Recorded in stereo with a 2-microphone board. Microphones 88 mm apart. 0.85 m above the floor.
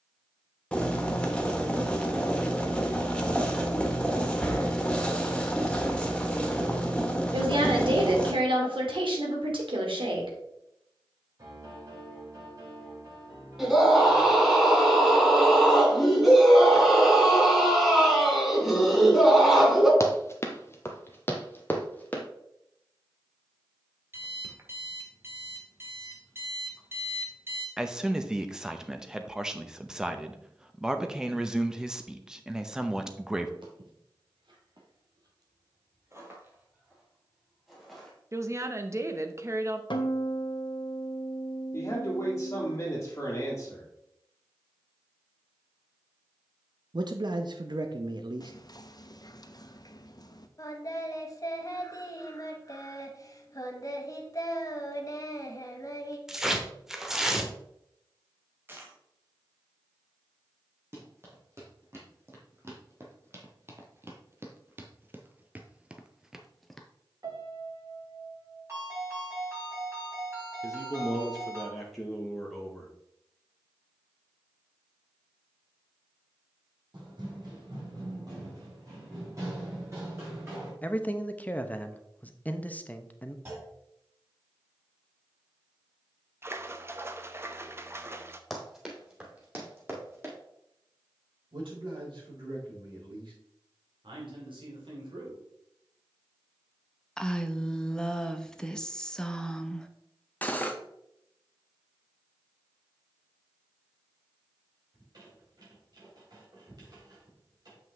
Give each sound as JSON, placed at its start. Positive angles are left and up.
{"t": 0.7, "sound": "boiling", "side_deg": 10, "distance_m": 1.2}
{"t": 7.3, "sound": "a woman speaking", "side_deg": -80, "distance_m": 2.0}
{"t": 11.4, "sound": "a piano", "side_deg": -45, "distance_m": 4.5}
{"t": 13.6, "sound": "a scream", "side_deg": -5, "distance_m": 4.0}
{"t": 20.0, "sound": "running footsteps", "side_deg": 30, "distance_m": 0.9}
{"t": 24.1, "sound": "an alarm clock", "side_deg": -30, "distance_m": 1.3}
{"t": 27.8, "sound": "a man speaking", "side_deg": -10, "distance_m": 0.7}
{"t": 33.6, "sound": "footsteps", "side_deg": -70, "distance_m": 2.5}
{"t": 38.3, "sound": "a woman speaking", "side_deg": -35, "distance_m": 0.8}
{"t": 39.9, "sound": "a guitar", "side_deg": 70, "distance_m": 1.2}
{"t": 41.7, "sound": "a man speaking", "side_deg": 30, "distance_m": 2.0}
{"t": 46.9, "sound": "a man speaking", "side_deg": -60, "distance_m": 0.7}
{"t": 48.4, "sound": "whispering", "side_deg": 50, "distance_m": 0.7}
{"t": 50.6, "sound": "singing", "side_deg": 45, "distance_m": 1.2}
{"t": 56.3, "sound": "tearing paper", "side_deg": -5, "distance_m": 0.9}
{"t": 58.7, "sound": "a dropped coin", "side_deg": -25, "distance_m": 1.6}
{"t": 60.9, "sound": "running footsteps", "side_deg": -30, "distance_m": 3.0}
{"t": 67.2, "sound": "a piano", "side_deg": -45, "distance_m": 1.4}
{"t": 68.7, "sound": "a ringtone", "side_deg": -35, "distance_m": 4.5}
{"t": 70.6, "sound": "a man speaking", "side_deg": 0, "distance_m": 1.1}
{"t": 76.9, "sound": "running footsteps", "side_deg": -60, "distance_m": 3.0}
{"t": 80.8, "sound": "a man speaking", "side_deg": 20, "distance_m": 0.7}
{"t": 83.5, "sound": "a clunk", "side_deg": -25, "distance_m": 2.0}
{"t": 86.4, "sound": "a splash", "side_deg": -30, "distance_m": 0.6}
{"t": 88.5, "sound": "running footsteps", "side_deg": 0, "distance_m": 2.0}
{"t": 91.5, "sound": "a man speaking", "side_deg": -70, "distance_m": 4.5}
{"t": 94.0, "sound": "a man speaking", "side_deg": -75, "distance_m": 2.5}
{"t": 97.2, "sound": "a woman speaking", "side_deg": 10, "distance_m": 0.7}
{"t": 100.4, "sound": "cutlery clinking", "side_deg": 20, "distance_m": 0.7}
{"t": 104.9, "sound": "a squeak", "side_deg": -55, "distance_m": 4.0}